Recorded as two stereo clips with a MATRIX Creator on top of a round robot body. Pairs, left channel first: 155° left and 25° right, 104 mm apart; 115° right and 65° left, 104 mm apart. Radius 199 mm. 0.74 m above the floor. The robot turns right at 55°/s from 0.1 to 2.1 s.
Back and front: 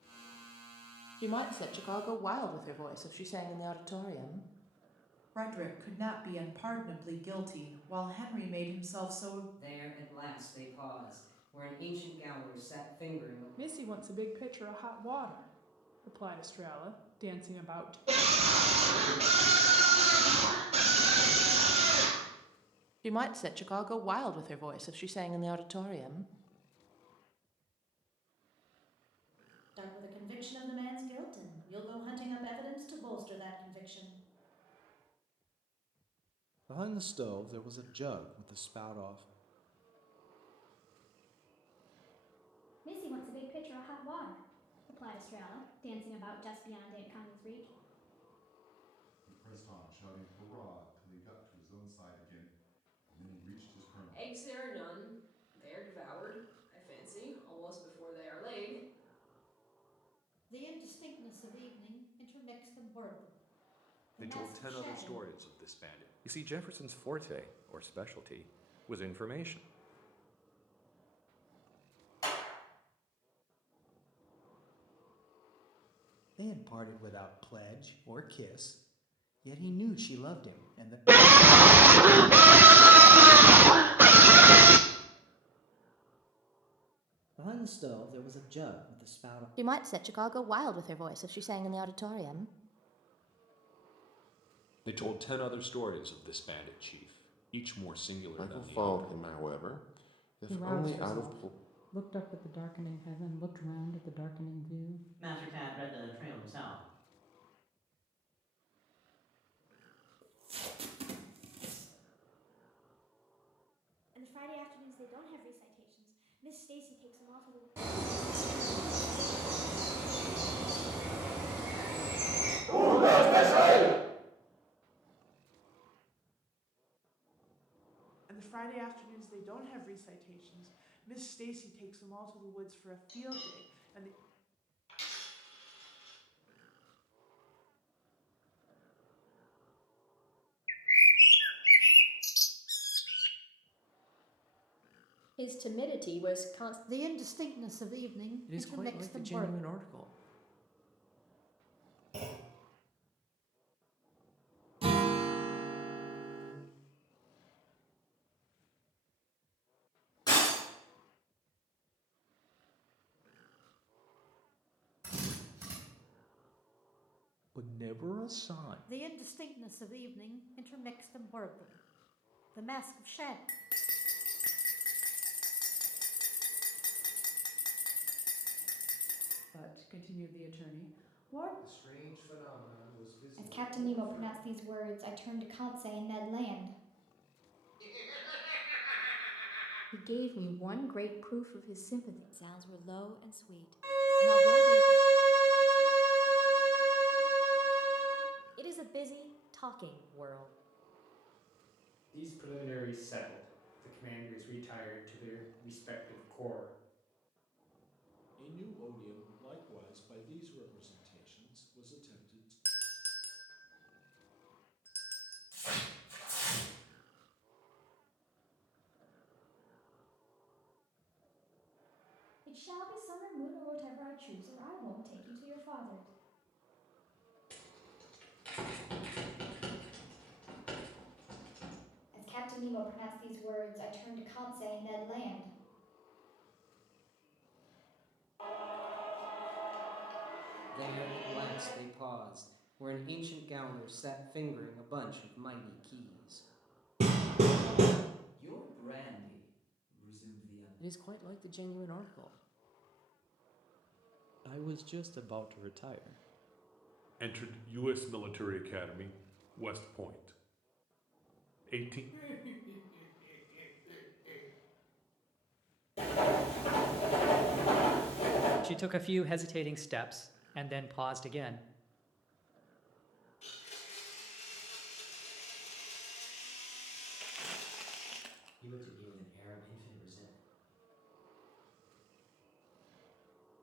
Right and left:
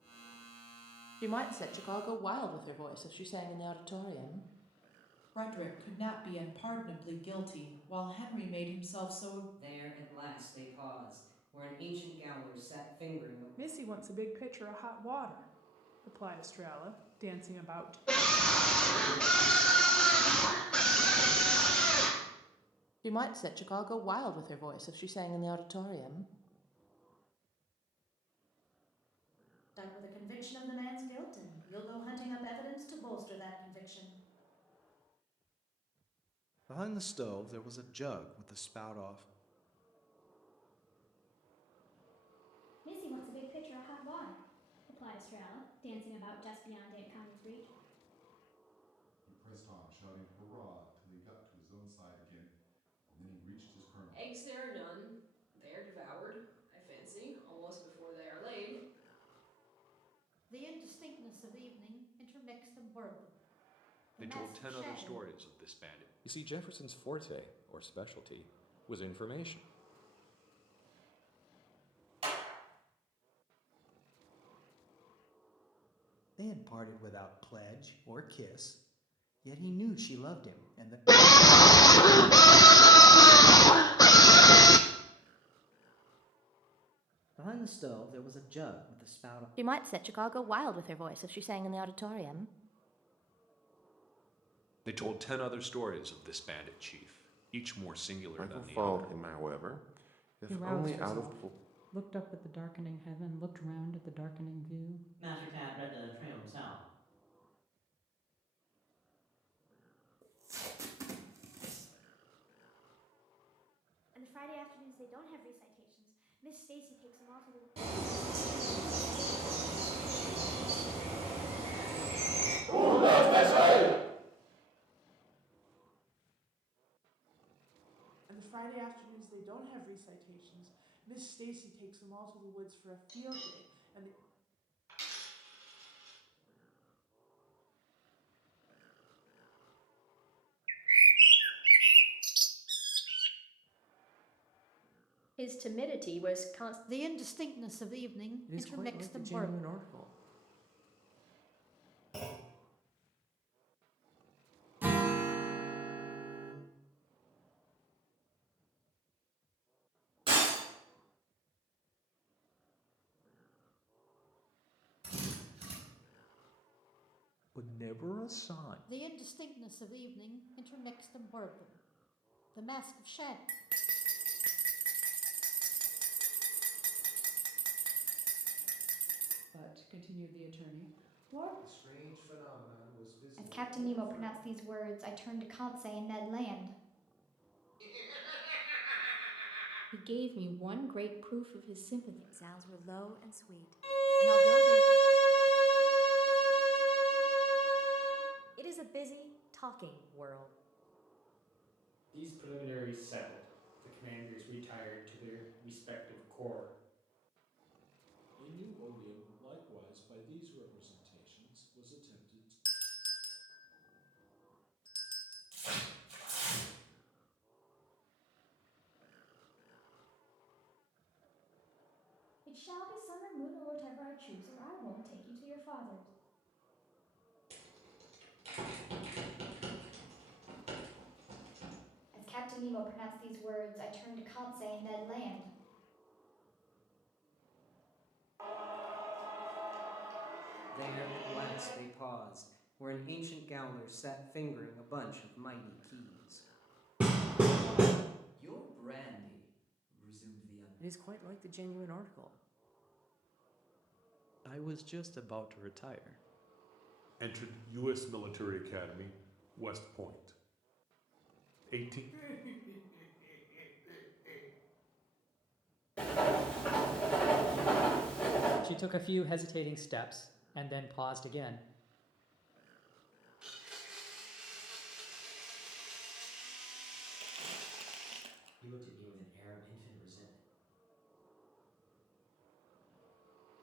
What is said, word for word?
You might set your car go wild with her voice if she sang in the auditorium. Frederick could not be unpardonably guilty, while Henry made himself so... There at last they paused, where an ancient gaoler sat fingering... Missy wants a big pitcher of hot water, replied Estrella, dancing about. You might set your car go wild with her voice if she sang in the auditorium. Start with a conviction of the man's guilt, and you'll go hunting up evidence to bolster that conviction. Behind the stove, there was a jug with the spout off. Missy wants a big pitcher of hot water, replied Estrella, dancing about just beyond Aunt Connie's reach. He pressed on, shouting hurrah, till he got to his own side again, and then he reached his kernel. Eggs there are none. They are devoured, I fancy, almost before they are laid. The indistinctness of evening intermixed and whirled. They told ten other stories of this bandit. You see, Jefferson's forte, or specialty, was information. They had parted without pledge or kiss, yet he knew she loved him, and the... Behind the stove, there was a jug with a spout of... You might set your car go wild with her voice if she sang in the auditorium. They told ten other stories of this bandit chief, each more singular than the other. Him, however, if only out of... Looked up at the darkening heaven, looked round at the darkening view. Master Tad read the trail himself. On the Friday afternoons, they don't have recitations. Miss Stacy takes them off of the... Who does this way? On the Friday afternoons, they don't have recitations. Miss Stacy takes them all to the woods for a field day, and the... His timidity was constant. The indistinctness of evening it is quite like a genuine article. But never a sign. The indistinctness of evening intermixed and blurred. The mask of shadow. But, continued the attorney, what? A strange phenomenon was visible. As Captain Nemo pronounced these words, I turned to Conseil and Ned Land. He gave me one great proof of his sympathy. Sounds were low and sweet. And although they... It is a busy, talking world. These preliminaries settled, the commanders retired to their respective corps. A new odium, likewise, by these representations, was attempted. It shall be sun or moon or whatever I choose, or I won't take you to your father. As Captain Nemo pronounced these words, I turned to Conseil and Ned Land. There at last they paused, where an ancient gaoler sat fingering a bunch of mighty keys. Your brandy, resumed the other. It is quite like the genuine article. I was just about to retire. Entered U S Military Academy, West Point. eighteen... She took a few hesitating steps, and then paused again. He looked at me with an air of infinite resentment.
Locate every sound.
1.2 s a woman speaking: 165° left, 1.0 m; by 4.5 s 145° right, 1.0 m
5.3 s a woman speaking: 85° right, 1.6 m
9.6 s a man speaking: 100° left, 3.5 m
13.6 s a woman speaking: 15° left, 1.1 m
18.1 s a scream: 30° right, 1.4 m
23.0 s a woman speaking: 120° right, 0.8 m
29.8 s a woman speaking: 55° right, 2.5 m
36.7 s a man speaking: 25° right, 0.7 m
42.9 s a woman speaking: 140° right, 1.4 m
49.3 s a man speaking: 100° left, 5 m
54.1 s a woman speaking: 90° left, 3.5 m
60.5 s a man speaking: 145° left, 2 m
64.2 s a man speaking: 135° left, 1.0 m
66.2 s a man speaking: 90° right, 0.6 m
72.2 s a clap: 100° left, 5 m
76.4 s a man speaking: 160° right, 0.8 m
81.1 s a scream: 85° right, 0.6 m
87.4 s a man speaking: 10° right, 0.7 m
89.6 s a woman speaking: straight ahead, 0.6 m
94.9 s a man speaking: 155° left, 0.9 m
98.4 s a man speaking: 135° left, 0.8 m
100.5 s a woman speaking: 160° left, 0.8 m
105.2 s a man speaking: 55° left, 4 m
110.2 s tape being pulled: 5° left, 1.0 m
114.2 s a woman speaking: 10° right, 1.7 m
117.8 s a bird: 45° left, 3.5 m
122.7 s a shout: 35° left, 2 m
128.3 s a woman speaking: 75° left, 1.3 m
133.1 s cutlery clinking: 165° right, 3 m
134.9 s a dropped coin: 130° left, 2.5 m
140.7 s a bird: 105° left, 0.5 m
145.4 s a woman speaking: 170° left, 1.2 m
146.9 s a man speaking: 25° right, 0.8 m
148.5 s a man speaking: 70° left, 1.0 m
152.1 s a clunk: 25° right, 0.7 m
154.8 s a guitar: 5° right, 1.6 m
160.3 s breaking glass: 105° left, 5 m
165.0 s a drill: 45° left, 4.5 m
167.6 s a man speaking: 60° right, 0.7 m
168.9 s a man speaking: 135° right, 0.9 m
173.5 s cutlery clinking: 110° left, 0.5 m
179.5 s a woman speaking: 90° left, 1.0 m
181.6 s a man speaking: 115° left, 4 m
183.4 s a woman speaking: 15° right, 1.6 m
187.8 s laughter: 105° left, 4.5 m
189.9 s a woman speaking: 100° left, 1.0 m
192.3 s a woman speaking: 175° right, 0.7 m
193.8 s a violin: 90° right, 1.0 m
198.6 s a woman speaking: 15° left, 1.0 m
202.1 s a man speaking: 100° left, 3 m
208.4 s a man speaking: 75° left, 1.6 m
212.7 s a doorbell: 135° right, 1.5 m
215.5 s tearing paper: 90° left, 4.5 m
222.5 s a woman speaking: 50° right, 1.6 m
227.5 s a rattle: 80° left, 3.5 m
232.1 s a woman speaking: 165° left, 3 m
238.4 s singing: 130° left, 2.0 m
240.7 s a man speaking: 55° right, 1.3 m
247.0 s hammering: 10° right, 0.6 m
248.4 s a man speaking: 160° left, 2.5 m
250.8 s a man speaking: 125° left, 0.8 m
254.4 s a man speaking: 30° right, 0.5 m
257.2 s a man speaking: 40° left, 1.1 m
262.1 s laughter: 175° right, 2 m
266.0 s writing: 170° left, 3 m
268.6 s a man speaking: 110° right, 0.7 m
273.4 s a blender: 150° left, 0.8 m
277.2 s crumpling: 60° left, 1.0 m
278.6 s a man speaking: 115° left, 4.5 m